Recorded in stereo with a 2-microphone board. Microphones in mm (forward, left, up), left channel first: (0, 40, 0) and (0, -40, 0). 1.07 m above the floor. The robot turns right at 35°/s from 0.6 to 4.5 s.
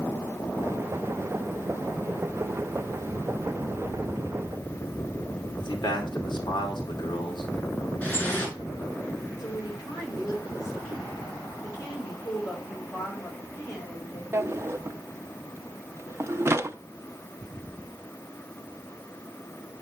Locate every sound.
5.6 s a man speaking: 70° left (ahead or behind), 2.5 m
8.0 s dripping: 20° left (ahead or behind), 5 m
9.4 s a woman speaking: 45° left (ahead or behind), 5.5 m
14.3 s a drawer: 35° right (ahead or behind), 0.5 m